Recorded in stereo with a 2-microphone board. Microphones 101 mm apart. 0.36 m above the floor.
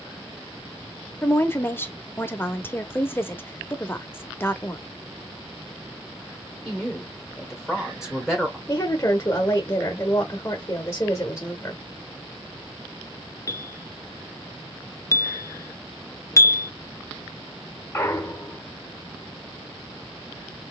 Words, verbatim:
For more information or to volunteer, please visit LibriVox dot org. He knew that the frogs were better off. He had returned to a late dinner and walked to Hartfield as soon as it was over.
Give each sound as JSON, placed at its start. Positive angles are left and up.
{"t": 1.2, "sound": "a woman speaking", "side_deg": 20, "distance_m": 0.8}
{"t": 6.7, "sound": "a woman speaking", "side_deg": -5, "distance_m": 1.3}
{"t": 8.7, "sound": "a woman speaking", "side_deg": 20, "distance_m": 1.2}
{"t": 13.5, "sound": "a bell", "side_deg": 30, "distance_m": 0.6}
{"t": 17.9, "sound": "a clunk", "side_deg": 20, "distance_m": 1.1}